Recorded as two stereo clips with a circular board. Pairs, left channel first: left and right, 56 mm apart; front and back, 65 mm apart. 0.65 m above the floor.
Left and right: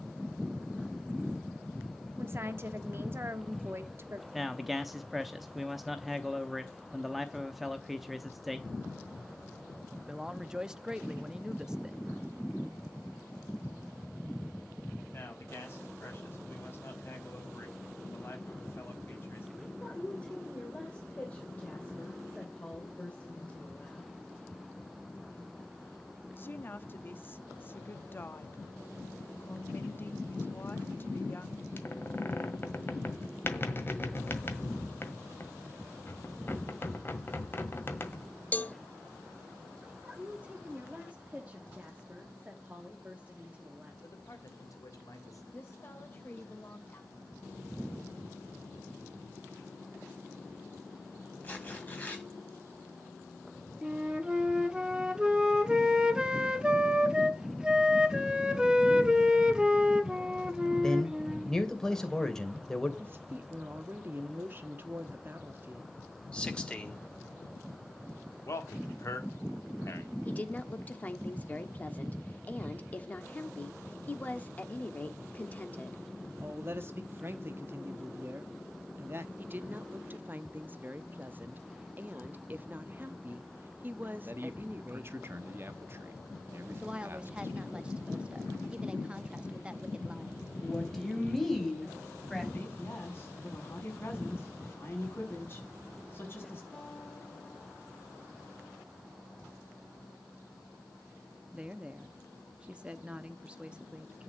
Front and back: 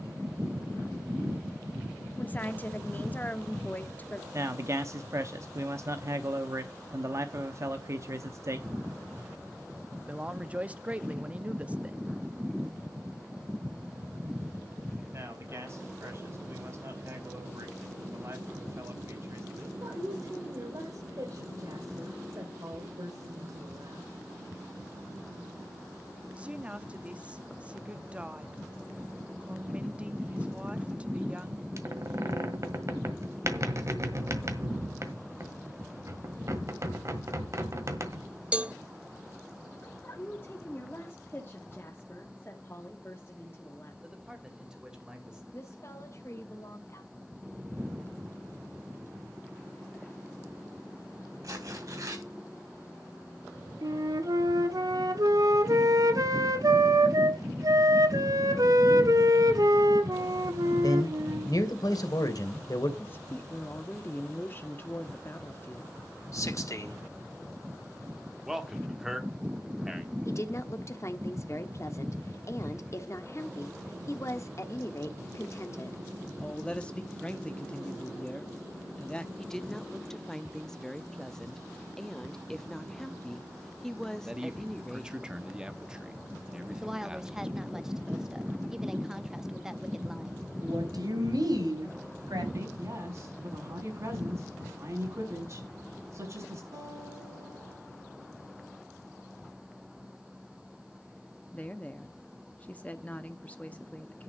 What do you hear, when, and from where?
2.2 s a woman speaking: 55° right, 1.2 m
4.3 s a man speaking: straight behind, 0.7 m
10.1 s a man speaking: 150° right, 0.5 m
15.1 s a man speaking: 135° left, 4.5 m
19.6 s a woman speaking: 160° left, 2.5 m
26.4 s a woman speaking: 120° left, 0.8 m
31.8 s a squeak: 140° left, 1.7 m
38.5 s a cowbell: 130° left, 0.5 m
39.8 s a woman speaking: 35° right, 1.5 m
44.0 s a man speaking: 100° left, 3.5 m
45.5 s a woman speaking: 35° left, 2.5 m
51.4 s tearing paper: 150° left, 4.5 m
53.8 s a flute: 165° right, 1.1 m
60.8 s a man speaking: 10° left, 2.5 m
63.0 s a woman speaking: 45° right, 1.0 m
66.3 s a man speaking: 20° left, 1.4 m
68.5 s a man speaking: 95° left, 2 m
70.2 s a woman speaking: 30° left, 1.3 m
76.4 s a man speaking: 65° right, 0.8 m
79.4 s a woman speaking: 75° right, 0.6 m
84.2 s a man speaking: 105° right, 1.1 m
86.8 s a woman speaking: 115° right, 0.6 m
90.6 s a woman speaking: 175° left, 3.5 m
92.5 s a woman speaking: 140° left, 5 m
96.7 s a guitar: 160° left, 5.5 m
101.5 s a woman speaking: 35° right, 0.7 m